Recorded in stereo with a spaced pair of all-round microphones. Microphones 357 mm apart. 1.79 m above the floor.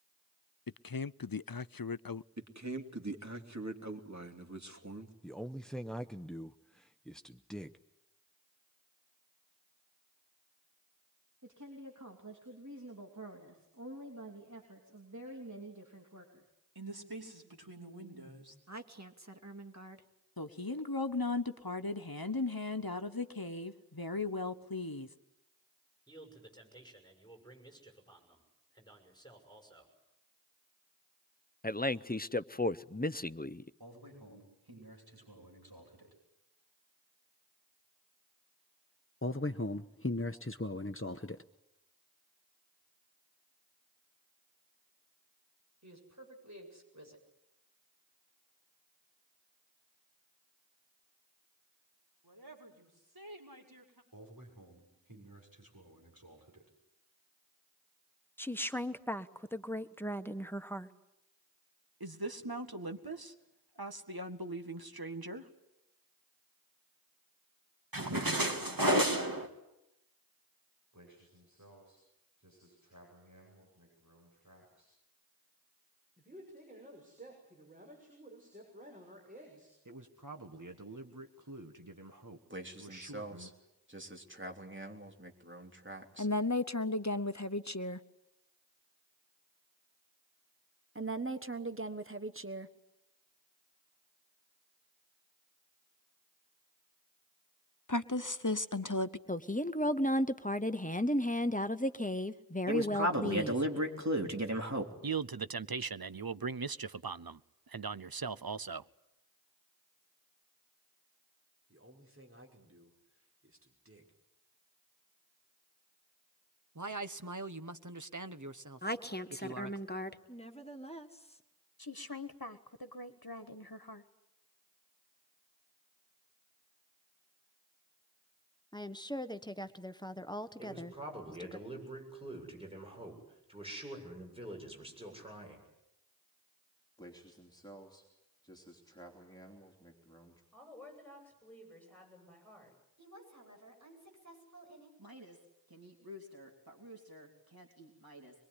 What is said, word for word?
It came to the accurate out it came to the accurate outline of his form. The only thing I can do is to dig. It can be accomplished with reasonable thoroughness only by the efforts of very many different workers. In the spaces between the windows. I can't, said Ermengarde. So he and Grognon departed hand in hand out of the cave, very well pleased. Yield to the temptation, and you will bring mischief upon them, and on yourself also. At length he stepped forth, mincingly. All the way home, he nursed his woe and exalted it. All the way home, he nursed his woe and exalted it. He is perfectly exquisite. Whatever you say, my dear... All the way home, he nursed his woe and exalted it. She shrank back with a great dread in her heart. Is this Mount Olympus? Asked the unbelieving stranger. Glaciers themselves, just as traveling animals make their own tracks. If you had taken another step, Peter Rabbit, you would have stepped right on our eggs. It was probably a deliberate clue to give him hope. Glaciers themselves, just as traveling animals make their own tracks. And then they turned again with heavy cheer. And then they turned again with heavy cheer. Practice this until it be- So he and Grognon departed hand in hand out of the cave, very well pleased. It was probably pleased. a deliberate clue to give him hope. Yield to the temptation, and you will bring mischief upon them, and on yourself also. The only thing I can do is to dig. Why I smile you must understand of yourself. I can't, said Ermengarde. Nevertheless. She shrank back with a great dread in her heart. I am sure they take after their father altogether. It was probably a deliberate clue to give him hope, to assure him the villages were still trying. Glaciers themselves, just as traveling animals make their own... All the Orthodox believers have them by heart. He was, however, unsuccessful in it. Midas can eat Rooster, but Rooster can't eat Midas.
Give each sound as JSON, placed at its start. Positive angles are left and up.
{"t": 0.7, "sound": "a man speaking", "side_deg": 65, "distance_m": 0.5}
{"t": 2.4, "sound": "a man speaking", "side_deg": -45, "distance_m": 2.5}
{"t": 5.2, "sound": "a man speaking", "side_deg": 0, "distance_m": 0.7}
{"t": 11.4, "sound": "a woman speaking", "side_deg": -50, "distance_m": 3.5}
{"t": 16.8, "sound": "a woman speaking", "side_deg": -85, "distance_m": 5.5}
{"t": 18.7, "sound": "a woman speaking", "side_deg": -45, "distance_m": 2.0}
{"t": 20.4, "sound": "a woman speaking", "side_deg": 70, "distance_m": 1.1}
{"t": 26.1, "sound": "a man speaking", "side_deg": 10, "distance_m": 6.5}
{"t": 31.6, "sound": "a man speaking", "side_deg": 25, "distance_m": 0.5}
{"t": 33.8, "sound": "a man speaking", "side_deg": -80, "distance_m": 9.5}
{"t": 39.2, "sound": "a man speaking", "side_deg": 35, "distance_m": 0.8}
{"t": 45.8, "sound": "a woman speaking", "side_deg": -50, "distance_m": 7.0}
{"t": 52.2, "sound": "a woman speaking", "side_deg": -90, "distance_m": 6.0}
{"t": 54.1, "sound": "a man speaking", "side_deg": -65, "distance_m": 7.5}
{"t": 58.4, "sound": "a woman speaking", "side_deg": 5, "distance_m": 1.2}
{"t": 62.0, "sound": "a woman speaking", "side_deg": -75, "distance_m": 2.0}
{"t": 67.9, "sound": "a splash", "side_deg": -65, "distance_m": 2.5}
{"t": 70.9, "sound": "a man speaking", "side_deg": -50, "distance_m": 8.5}
{"t": 76.2, "sound": "a man speaking", "side_deg": -20, "distance_m": 6.0}
{"t": 79.8, "sound": "a man speaking", "side_deg": -55, "distance_m": 1.8}
{"t": 82.5, "sound": "a man speaking", "side_deg": -30, "distance_m": 3.5}
{"t": 86.2, "sound": "a woman speaking", "side_deg": 45, "distance_m": 0.9}
{"t": 91.0, "sound": "a woman speaking", "side_deg": -35, "distance_m": 1.2}
{"t": 97.9, "sound": "a woman speaking", "side_deg": 55, "distance_m": 1.0}
{"t": 99.3, "sound": "a woman speaking", "side_deg": 20, "distance_m": 0.9}
{"t": 102.7, "sound": "a man speaking", "side_deg": -45, "distance_m": 3.5}
{"t": 105.0, "sound": "a man speaking", "side_deg": -70, "distance_m": 0.7}
{"t": 111.7, "sound": "a man speaking", "side_deg": -35, "distance_m": 5.0}
{"t": 116.8, "sound": "a man speaking", "side_deg": -50, "distance_m": 1.1}
{"t": 118.8, "sound": "a woman speaking", "side_deg": 25, "distance_m": 1.4}
{"t": 120.3, "sound": "a woman speaking", "side_deg": 15, "distance_m": 1.7}
{"t": 121.8, "sound": "a woman speaking", "side_deg": 70, "distance_m": 1.2}
{"t": 128.7, "sound": "a woman speaking", "side_deg": 10, "distance_m": 1.1}
{"t": 130.6, "sound": "a man speaking", "side_deg": -15, "distance_m": 8.0}
{"t": 137.0, "sound": "a man speaking", "side_deg": 10, "distance_m": 3.0}
{"t": 140.5, "sound": "a woman speaking", "side_deg": 5, "distance_m": 10.0}
{"t": 143.0, "sound": "a woman speaking", "side_deg": -50, "distance_m": 8.5}
{"t": 145.0, "sound": "a woman speaking", "side_deg": -70, "distance_m": 3.5}